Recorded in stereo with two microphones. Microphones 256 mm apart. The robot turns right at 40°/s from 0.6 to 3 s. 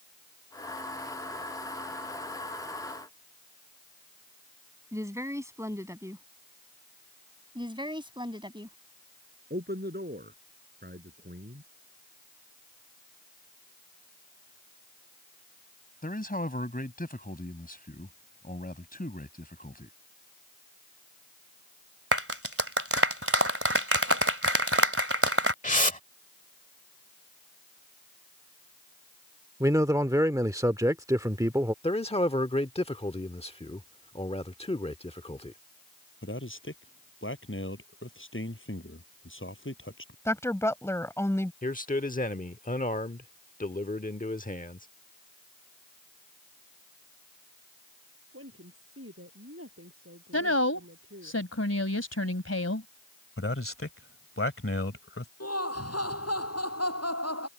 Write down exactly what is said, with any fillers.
It is very splendid of you. It is very splendid of you. Open the door, cried the Queen. There is, however, a great difficulty in this view, or rather two great difficulties. We know that on very many subjects, different people hold. There is, however, a great difficulty in this view, or rather two great difficulties. Put out his thick, black-nailed, earth-stained finger and softly touched me. Doctor Butler only... Here stood his enemy, unarmed, delivered into his hands. One can see that nothing so great. Dunno, said Cornelius, turning pale. Put out his thick, black-nailed, earth...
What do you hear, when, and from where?
4.9 s a woman speaking: 10° right (ahead or behind)
7.5 s a woman speaking: 20° right (ahead or behind)
9.5 s a man speaking: 40° right (ahead or behind)
16.0 s a man speaking: 35° left (ahead or behind)
22.1 s a clap: 60° right (ahead or behind)
25.6 s a whoosh: 30° left (ahead or behind)
29.6 s a man speaking: 15° right (ahead or behind)
31.8 s a man speaking: 25° left (ahead or behind)
36.2 s a man speaking: 50° left (ahead or behind)
40.2 s a woman speaking: 10° left (ahead or behind)
41.6 s a man speaking: 30° left (ahead or behind)
48.3 s a woman speaking: 55° right (ahead or behind)
50.3 s a woman speaking: 70° left (ahead or behind)
53.4 s a man speaking: 55° left (ahead or behind)
55.4 s laughter: 70° left (ahead or behind)